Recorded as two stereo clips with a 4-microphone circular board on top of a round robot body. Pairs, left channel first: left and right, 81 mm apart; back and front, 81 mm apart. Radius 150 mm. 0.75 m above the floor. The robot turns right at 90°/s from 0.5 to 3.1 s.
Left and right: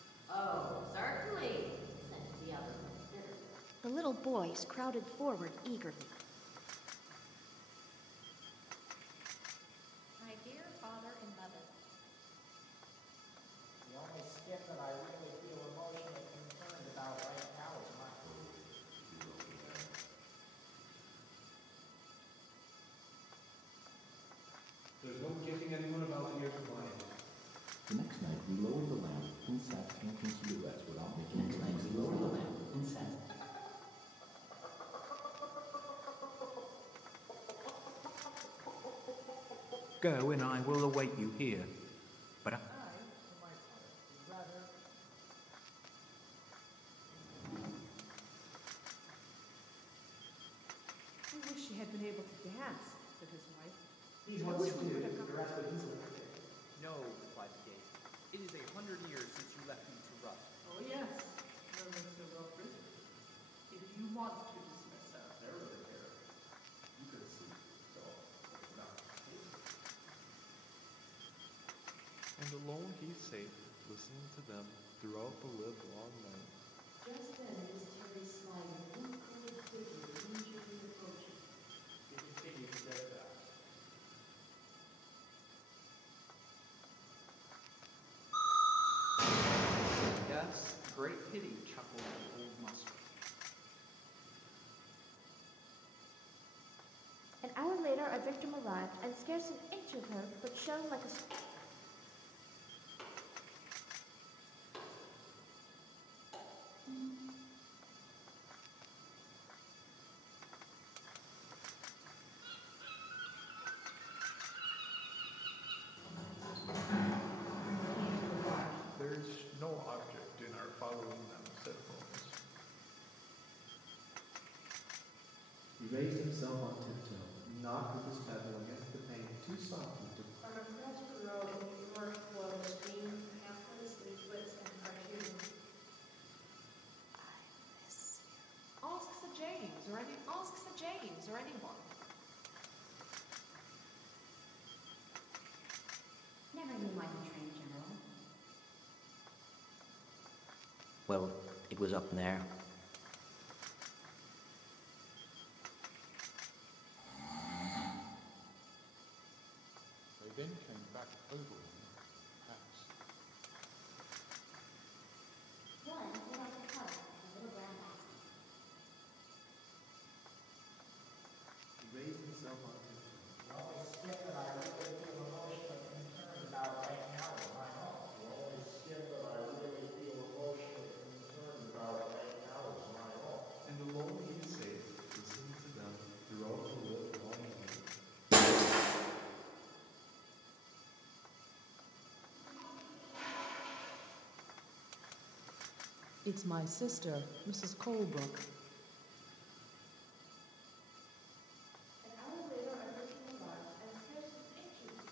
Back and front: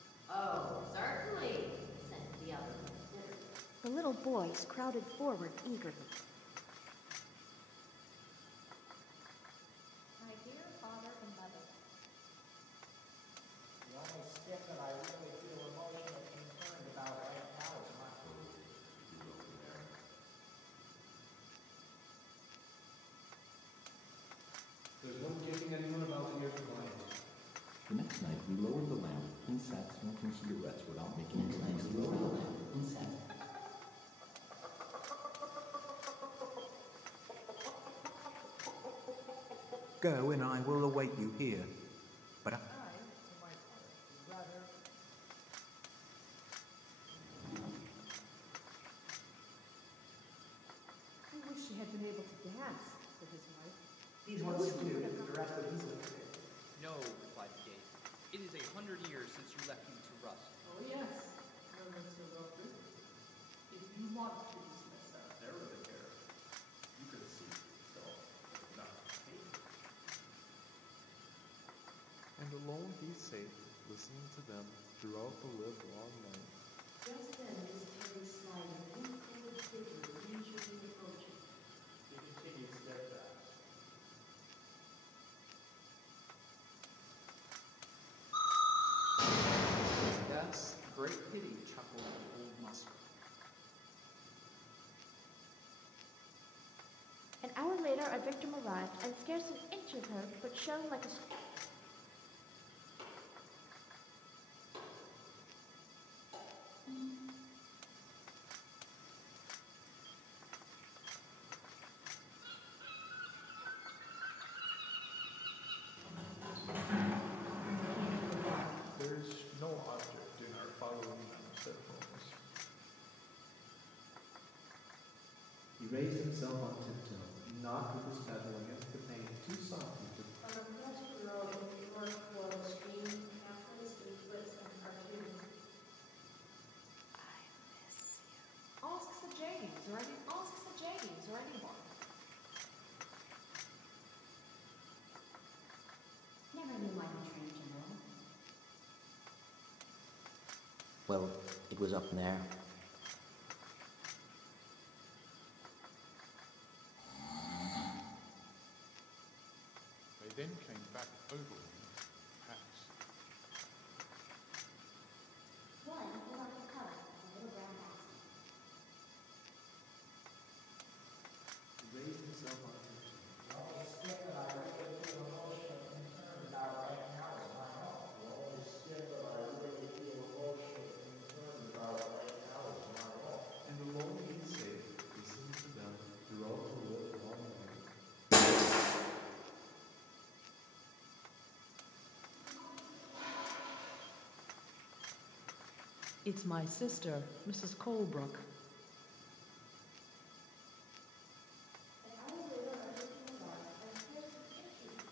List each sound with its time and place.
0.3 s a woman speaking: 100° left, 3 m; by 3.5 s 25° right, 3 m
3.8 s a woman speaking: 165° left, 0.6 m
10.2 s a woman speaking: 170° right, 1.3 m
13.8 s a man speaking: 45° left, 2 m
18.2 s a man speaking: 110° right, 3.5 m
25.0 s a man speaking: 145° left, 3.5 m
27.9 s a man speaking: 100° right, 1.0 m
31.3 s a man speaking: 10° left, 3.5 m
33.3 s laughter: 70° left, 1.7 m
40.0 s a man speaking: 25° left, 0.6 m
42.7 s a man speaking: 130° right, 1.2 m
47.0 s a whoosh: 10° right, 2.5 m
51.3 s a woman speaking: 5° right, 0.8 m
54.2 s a man speaking: 85° left, 4.5 m
56.8 s a man speaking: 75° left, 0.9 m
60.6 s a woman speaking: 20° right, 2 m
65.4 s a man speaking: 85° right, 2 m
72.4 s a man speaking: 160° left, 0.7 m
77.0 s a woman speaking: 85° right, 4 m
82.1 s a man speaking: 35° left, 2.0 m
88.3 s an explosion: 150° left, 3 m
90.2 s a woman speaking: 25° right, 1.1 m
92.0 s a gunshot: 5° left, 0.7 m
97.4 s a woman speaking: 60° right, 0.8 m
101.3 s chopping: straight ahead, 3.5 m
106.9 s a ringtone: 115° right, 4 m
112.4 s a bird: 45° right, 0.6 m
116.0 s a sliding door: 60° left, 1.0 m
117.7 s a woman speaking: 50° left, 2.5 m
119.0 s a man speaking: 165° left, 1.0 m
125.8 s a man speaking: 60° right, 1.5 m
130.4 s a woman speaking: 170° right, 3.5 m
137.1 s whispering: 120° right, 0.6 m
138.8 s a woman speaking: 150° left, 1.1 m
140.3 s a woman speaking: straight ahead, 1.4 m
146.5 s a woman speaking: 165° right, 1.6 m
151.1 s a man speaking: 15° left, 0.6 m
157.0 s snoring: 160° left, 1.2 m
160.2 s a man speaking: 85° right, 0.7 m
165.8 s a woman speaking: 55° left, 1.8 m
171.8 s a man speaking: 150° right, 2 m
173.4 s a man speaking: 10° right, 4 m
178.1 s a man speaking: 25° right, 3.5 m
183.6 s a man speaking: 45° right, 2.5 m
188.3 s breaking glass: 130° right, 1.8 m
192.3 s a toilet flushing: 10° left, 1.8 m
196.2 s a woman speaking: 110° right, 0.7 m
202.0 s a woman speaking: 25° right, 4 m